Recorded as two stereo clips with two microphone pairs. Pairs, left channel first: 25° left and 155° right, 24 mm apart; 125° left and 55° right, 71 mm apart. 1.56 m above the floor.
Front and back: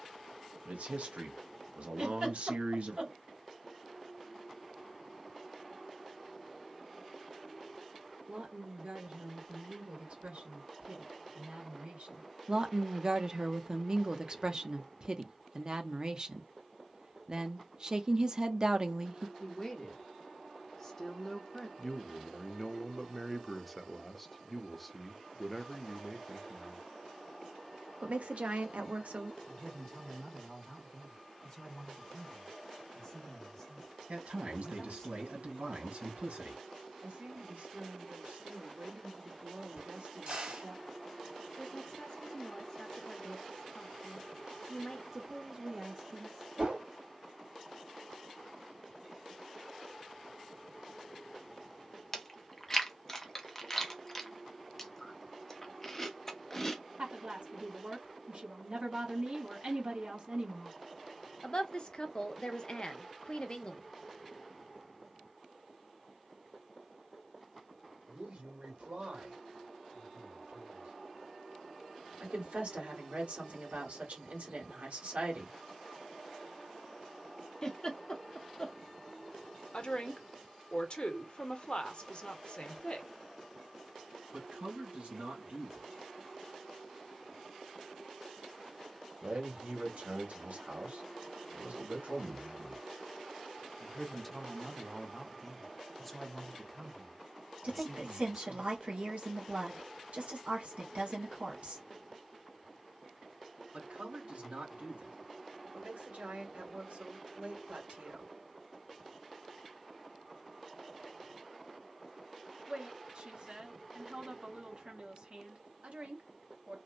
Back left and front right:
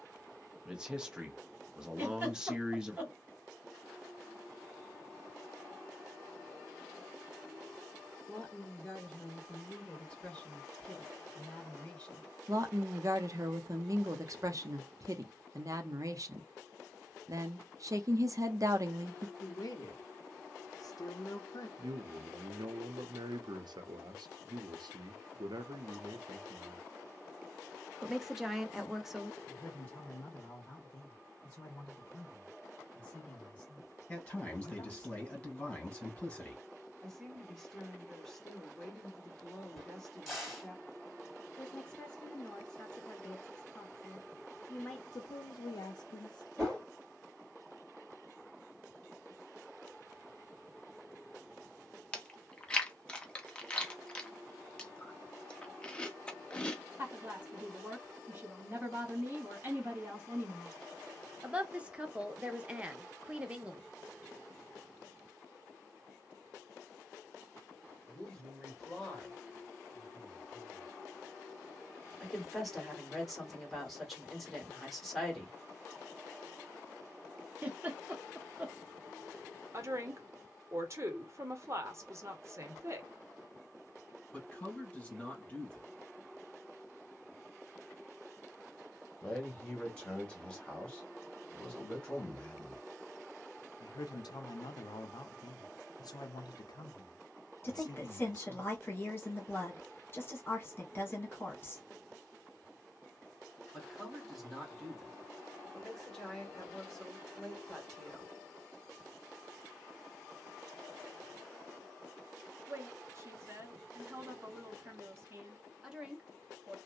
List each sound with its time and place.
0.7 s a man speaking: 135° right, 0.6 m
2.0 s a giggle: 110° right, 1.8 m
8.3 s a woman speaking: 165° right, 1.6 m
12.5 s a woman speaking: 95° right, 0.5 m
19.4 s a woman speaking: 95° left, 0.6 m
21.8 s a man speaking: 60° right, 0.6 m
28.0 s a woman speaking: 140° right, 0.7 m
29.5 s a man speaking: 75° left, 0.7 m
34.1 s a man speaking: 160° right, 1.7 m
37.0 s a woman speaking: 150° right, 1.2 m
39.8 s a crack: 150° right, 1.9 m
41.6 s a woman speaking: 55° left, 0.6 m
45.1 s a woman speaking: 140° left, 0.5 m
46.6 s a whoosh: 155° right, 1.7 m
52.1 s chewing: 75° left, 0.6 m
57.0 s a woman speaking: 115° right, 1.8 m
61.4 s a woman speaking: 10° left, 0.6 m
68.1 s a man speaking: 150° right, 1.6 m
72.2 s a woman speaking: 145° right, 1.5 m
77.6 s a giggle: 5° right, 0.6 m
79.7 s a woman speaking: 15° right, 0.7 m
84.3 s a man speaking: 165° right, 1.8 m
89.2 s a man speaking: 160° right, 1.6 m
93.8 s a man speaking: 110° left, 0.6 m
97.6 s a woman speaking: straight behind, 1.2 m
103.7 s a man speaking: 145° right, 1.6 m
105.7 s a woman speaking: 155° right, 1.6 m
112.7 s a woman speaking: 105° right, 1.5 m
115.8 s a woman speaking: 130° right, 1.0 m